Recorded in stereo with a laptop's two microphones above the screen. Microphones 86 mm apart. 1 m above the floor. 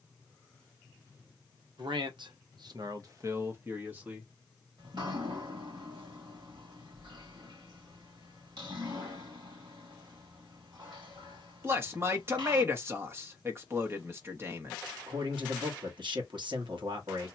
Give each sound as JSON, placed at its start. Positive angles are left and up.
{"t": 1.8, "sound": "a man speaking", "side_deg": -60, "distance_m": 1.0}
{"t": 4.8, "sound": "dripping", "side_deg": -65, "distance_m": 1.7}
{"t": 11.6, "sound": "a man speaking", "side_deg": -30, "distance_m": 1.2}
{"t": 15.1, "sound": "a man speaking", "side_deg": -65, "distance_m": 1.3}